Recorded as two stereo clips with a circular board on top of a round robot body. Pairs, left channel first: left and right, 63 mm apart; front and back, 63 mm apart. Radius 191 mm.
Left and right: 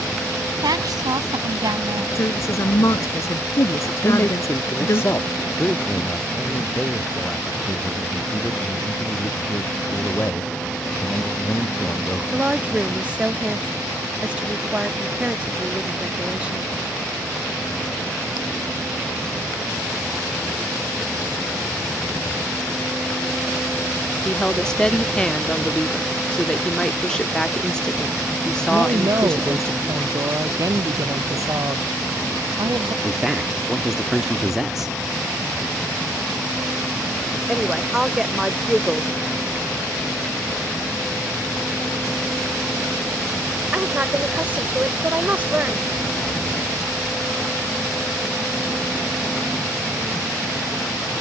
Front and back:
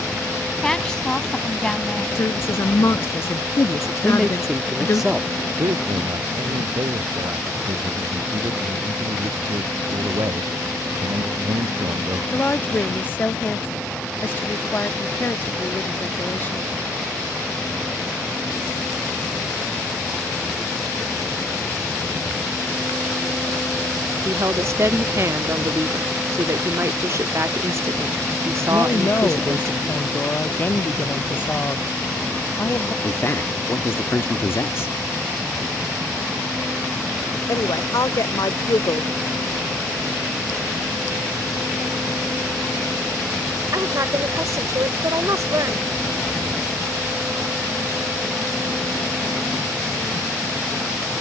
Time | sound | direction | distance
0.6 | a woman speaking | 80° right | ?
2.1 | a woman speaking | 50° left | ?
4.0 | a man speaking | 100° left | ?
5.6 | a man speaking | 160° left | ?
12.3 | a woman speaking | 30° right | ?
24.2 | a woman speaking | 165° left | ?
28.7 | a woman speaking | 55° right | ?
33.0 | a man speaking | 10° right | ?
37.5 | a woman speaking | 5° right | ?
43.7 | a woman speaking | 155° right | ?